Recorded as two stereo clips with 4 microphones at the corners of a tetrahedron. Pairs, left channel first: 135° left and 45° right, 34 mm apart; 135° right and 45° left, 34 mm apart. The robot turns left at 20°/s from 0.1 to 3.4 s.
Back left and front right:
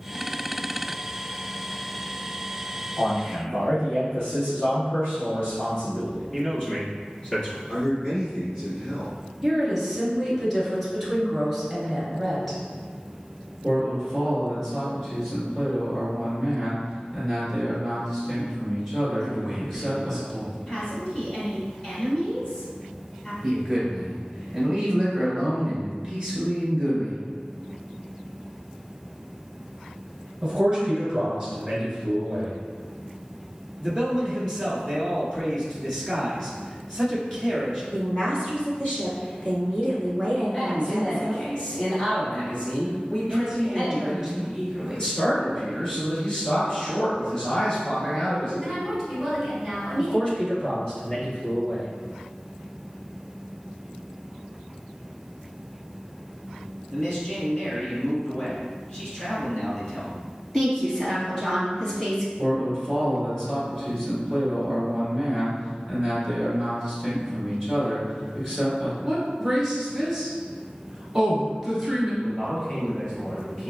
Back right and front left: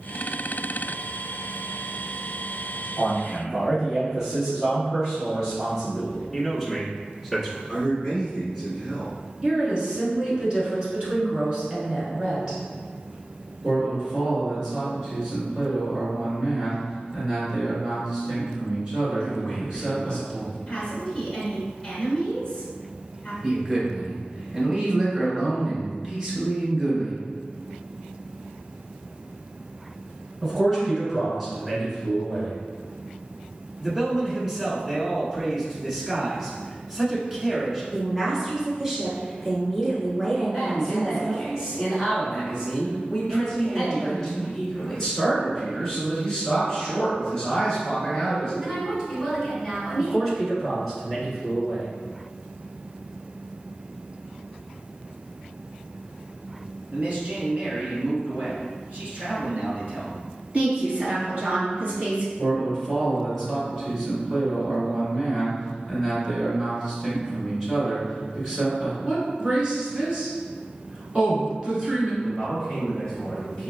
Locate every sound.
3.0 s a man speaking: 120° left, 1.9 m; by 6.2 s 110° left, 1.9 m
6.3 s a man speaking: 135° left, 1.1 m
7.7 s a man speaking: 110° left, 1.6 m
9.4 s a woman speaking: 50° left, 1.2 m
13.6 s a man speaking: 95° left, 1.5 m
19.2 s a man speaking: 150° right, 1.2 m
20.7 s a woman speaking: 160° left, 1.5 m
23.4 s a man speaking: 20° left, 1.3 m
30.4 s a man speaking: 30° right, 1.1 m
33.8 s a man speaking: 100° left, 1.1 m
37.9 s a woman speaking: 130° left, 1.4 m
40.5 s a man speaking: 105° left, 1.4 m
43.3 s a woman speaking: 80° right, 1.1 m
44.9 s a man speaking: 170° left, 1.5 m
48.6 s a woman speaking: 65° left, 1.6 m
50.0 s a man speaking: 120° left, 1.5 m
56.9 s a man speaking: 80° left, 2.0 m
60.5 s a woman speaking: 75° left, 1.7 m
62.4 s a man speaking: 90° left, 1.8 m
69.0 s a woman speaking: 30° left, 1.2 m
72.2 s a man speaking: straight behind, 1.5 m